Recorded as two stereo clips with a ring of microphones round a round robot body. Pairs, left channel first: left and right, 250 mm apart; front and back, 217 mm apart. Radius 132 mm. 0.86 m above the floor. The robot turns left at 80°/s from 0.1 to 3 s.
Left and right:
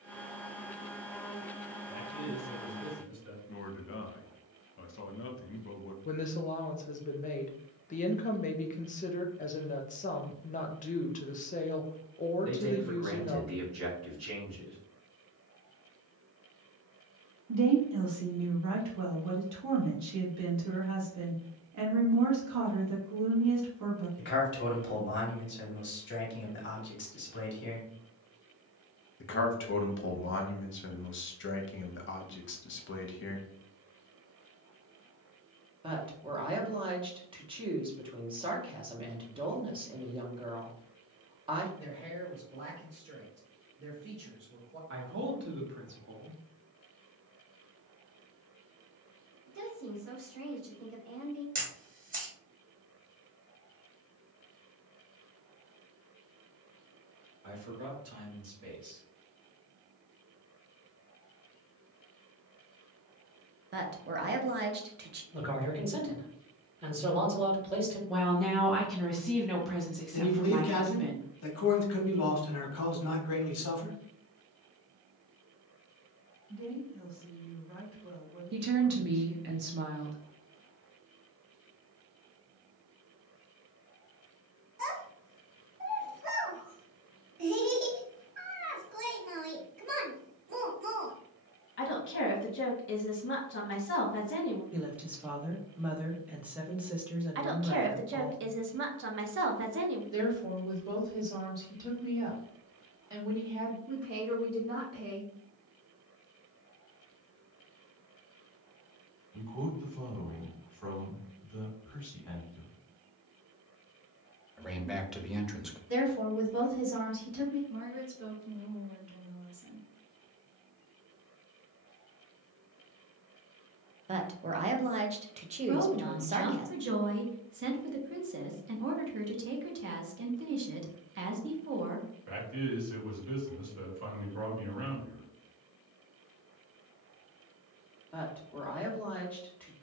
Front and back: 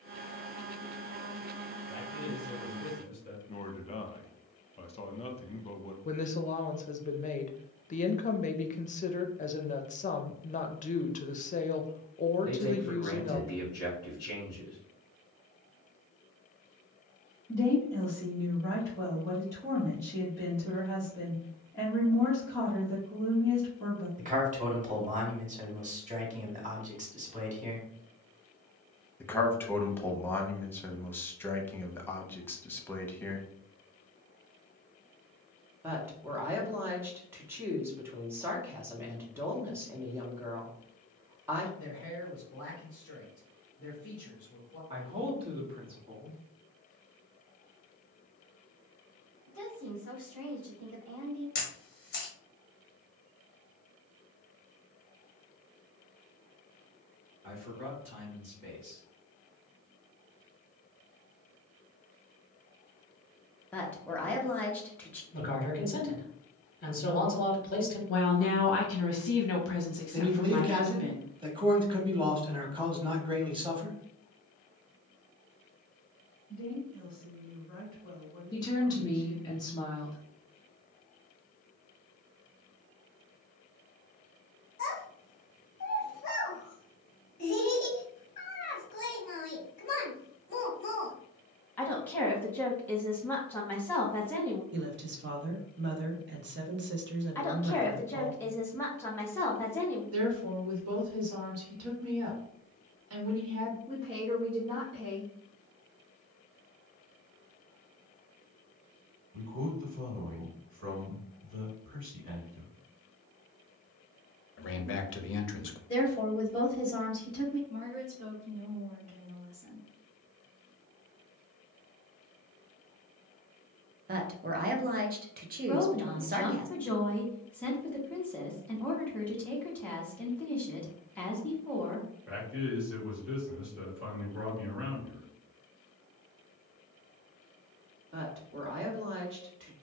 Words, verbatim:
That kid said his business that Nor did I. I saw nothing but what When this allowance has been made, the income may be considered as a net sum not due to the sale or They to the take for using granted of. the objective changes. Dame Ilse knew right well what a torment she had been to her husband, and remorse caught her the gloomiest foreboding. The carved totem pole monuments are the most striking of the objects displayed here. The carved totem pole monuments are the most striking of the objects displayed here. But were I obliged to choose between sarcasm and dullness in a young girl, I... Their hair was black and straight. Their features were what... I hold to the principle. It does seem so strange to think of Anne being... I forgot time and space. But were I obliged to... Ch the garter consented, and Sir Launcelot placed him... Well, now I can receive no presents except from my husband. Then you believe, Captain, that Corinth could be lost and our cause not greatly suffer? Dame Ilse knew right well what... He turned to me and smiled. I don't care if the joke is as much on myself as anyone. He left his father, mother, and seven sisters and I don't one care brother, if the joke all... is as much on myself as anyone. Therefore, with both his arms, he took me up. And when he had... We paid or we did not pay. We quote the following from the Percy Anecdote. I ran back to the entrance. Therefore, with both his arms, he took me... Margaret spoke no more during the lesson. But were I obliged to choose Rodan between sarcasm... jumped for joy, sent for the princess, and ordered her to take her task and finish it, as before. Fact is, it was business that finally brought me around here. But were I obliged to...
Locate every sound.
1.9 s a man speaking: 55° left, 1.7 m; by 3.4 s 35° right, 1.7 m
3.5 s a man speaking: 60° left, 0.7 m
6.0 s a woman speaking: 40° left, 0.6 m
12.4 s a man speaking: 65° right, 2.0 m
17.5 s a woman speaking: 80° right, 1.1 m
24.2 s a man speaking: 130° left, 1.3 m
29.2 s a man speaking: 80° left, 0.8 m
35.8 s a woman speaking: 120° right, 0.8 m
41.8 s a man speaking: 50° right, 1.5 m
44.9 s a man speaking: 120° right, 1.1 m
49.5 s a woman speaking: 60° right, 2.0 m
51.5 s a camera shutter: 35° right, 1.2 m
57.4 s a man speaking: 100° right, 1.3 m
63.7 s a woman speaking: 80° right, 0.7 m
65.3 s a man speaking: 30° right, 1.2 m
68.1 s a woman speaking: straight ahead, 0.7 m
70.1 s a man speaking: 110° left, 1.1 m
76.5 s a woman speaking: 55° right, 1.8 m
78.5 s a woman speaking: 65° right, 0.5 m
84.8 s a child speaking: 60° right, 2.0 m
91.8 s a woman speaking: 80° left, 0.9 m
94.7 s a woman speaking: 175° right, 0.7 m
97.3 s a woman speaking: 75° right, 0.7 m
100.1 s a woman speaking: 165° right, 1.2 m
103.9 s a woman speaking: 110° right, 0.9 m
109.3 s a man speaking: 170° left, 1.8 m
114.6 s a man speaking: straight ahead, 0.6 m
115.9 s a woman speaking: 70° right, 1.9 m
117.7 s a woman speaking: 120° right, 1.3 m
124.1 s a woman speaking: 145° right, 0.5 m
125.7 s a woman speaking: 80° right, 0.8 m
132.3 s a man speaking: 95° right, 1.5 m
138.1 s a woman speaking: 170° left, 1.3 m